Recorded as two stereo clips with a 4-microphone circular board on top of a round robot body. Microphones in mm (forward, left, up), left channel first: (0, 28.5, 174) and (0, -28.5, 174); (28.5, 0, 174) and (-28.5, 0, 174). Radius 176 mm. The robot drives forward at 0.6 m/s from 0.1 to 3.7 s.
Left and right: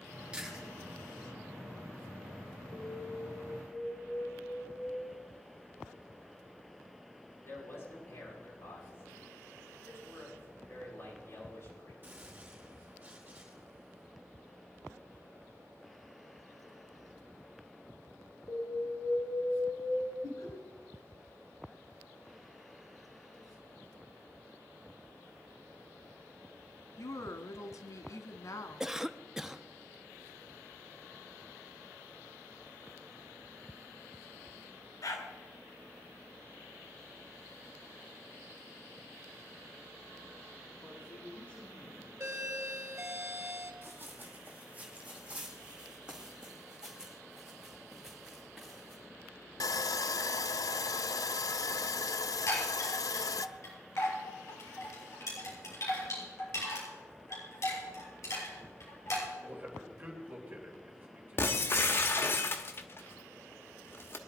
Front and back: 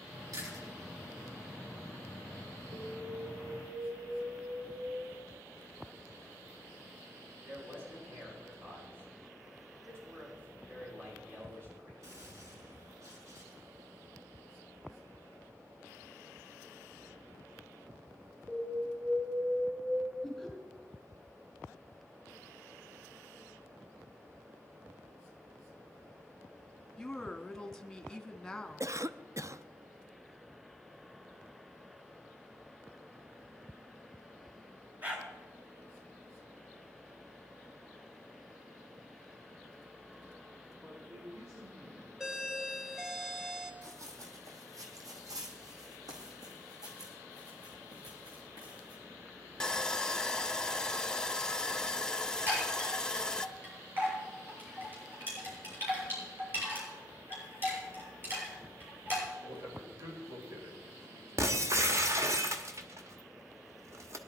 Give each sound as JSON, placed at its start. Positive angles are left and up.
{"t": 0.3, "sound": "chewing", "azimuth_deg": -165, "distance_m": 5.5}
{"t": 2.7, "sound": "an alarm", "azimuth_deg": 140, "distance_m": 4.0}
{"t": 7.5, "sound": "a man speaking", "azimuth_deg": 135, "distance_m": 8.5}
{"t": 12.0, "sound": "a gunshot", "azimuth_deg": -145, "distance_m": 5.0}
{"t": 18.5, "sound": "an alarm", "azimuth_deg": 120, "distance_m": 4.0}
{"t": 20.2, "sound": "laughter", "azimuth_deg": 100, "distance_m": 4.0}
{"t": 27.0, "sound": "a woman speaking", "azimuth_deg": 85, "distance_m": 1.5}
{"t": 28.8, "sound": "a cough", "azimuth_deg": -170, "distance_m": 0.8}
{"t": 35.0, "sound": "a dog barking", "azimuth_deg": 115, "distance_m": 1.9}
{"t": 40.8, "sound": "a man speaking", "azimuth_deg": 150, "distance_m": 8.0}
{"t": 42.2, "sound": "a doorbell", "azimuth_deg": -100, "distance_m": 2.5}
{"t": 43.8, "sound": "running footsteps", "azimuth_deg": -145, "distance_m": 1.2}
{"t": 49.6, "sound": "sawing", "azimuth_deg": 80, "distance_m": 0.5}
{"t": 52.5, "sound": "a chime", "azimuth_deg": 125, "distance_m": 7.5}
{"t": 59.4, "sound": "a man speaking", "azimuth_deg": -145, "distance_m": 3.0}
{"t": 61.4, "sound": "breaking glass", "azimuth_deg": 140, "distance_m": 0.9}